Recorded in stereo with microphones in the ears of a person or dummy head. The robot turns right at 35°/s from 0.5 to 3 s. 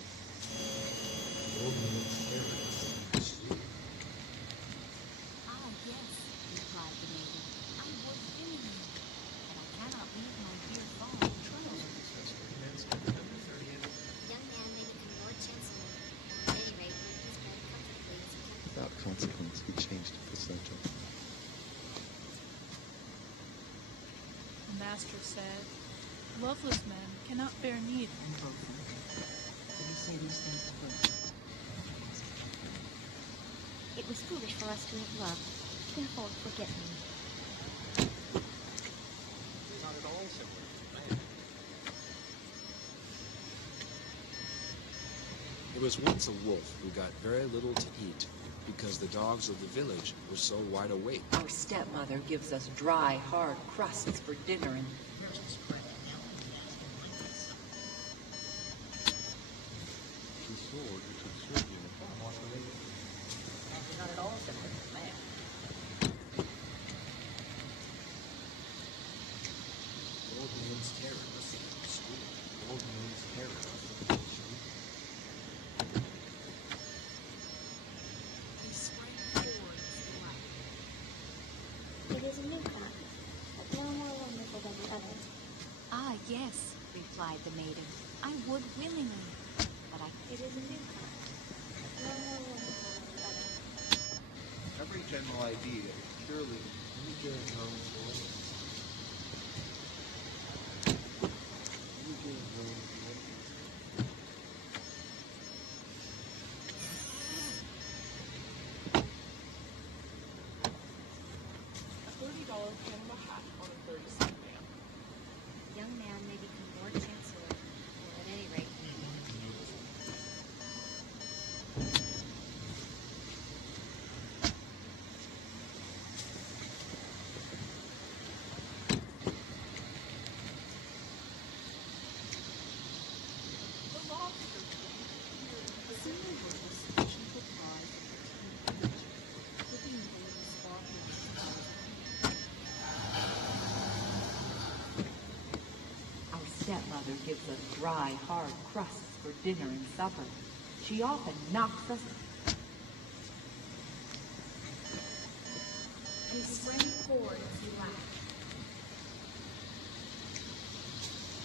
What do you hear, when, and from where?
1.5 s a man speaking: 45° left, 6 m; by 3.8 s 100° left, 6 m
5.5 s a woman speaking: 65° left (ahead or behind), 1.5 m
11.3 s a man speaking: 50° left (ahead or behind), 7.5 m
14.2 s a woman speaking: 85° left, 2.5 m
18.6 s a man speaking: 45° left (ahead or behind), 0.8 m
24.7 s a woman speaking: 50° right (ahead or behind), 0.5 m
28.2 s a woman speaking: 85° left, 2.5 m
34.0 s a woman speaking: centre (ahead or behind), 0.8 m
39.7 s a man speaking: 50° right (ahead or behind), 1.5 m
45.7 s a man speaking: 70° left (ahead or behind), 0.7 m
51.4 s a woman speaking: 45° right (ahead or behind), 3.5 m
55.0 s a man speaking: 90° left, 7.5 m
60.5 s a man speaking: 30° left (ahead or behind), 0.9 m
62.0 s a man speaking: 20° left (ahead or behind), 8 m
63.9 s a man speaking: 15° right (ahead or behind), 5.5 m
70.2 s a man speaking: 50° left (ahead or behind), 3.5 m
72.5 s a man speaking: 10° left (ahead or behind), 3.5 m
78.6 s a woman speaking: 70° left (ahead or behind), 1.9 m
82.1 s a woman speaking: 20° left (ahead or behind), 4.5 m
85.9 s a woman speaking: 70° right (ahead or behind), 0.7 m
90.3 s a woman speaking: 20° right (ahead or behind), 6 m
94.8 s a man speaking: 40° left (ahead or behind), 2.5 m
96.9 s a man speaking: 15° left (ahead or behind), 6 m
102.0 s a man speaking: 35° right (ahead or behind), 3.5 m
106.8 s a zipper: 5° right (ahead or behind), 0.7 m
112.1 s a woman speaking: 20° right (ahead or behind), 3 m
115.7 s a woman speaking: 35° right (ahead or behind), 2 m
118.8 s a man speaking: 45° left (ahead or behind), 9 m
121.7 s an explosion: 15° left (ahead or behind), 1.2 m
133.9 s a woman speaking: 10° right (ahead or behind), 2.5 m
135.9 s a woman speaking: 75° left (ahead or behind), 3 m
141.0 s a sliding door: 85° left, 6 m
146.3 s a woman speaking: 5° right (ahead or behind), 2.5 m
156.3 s a woman speaking: 65° left (ahead or behind), 5 m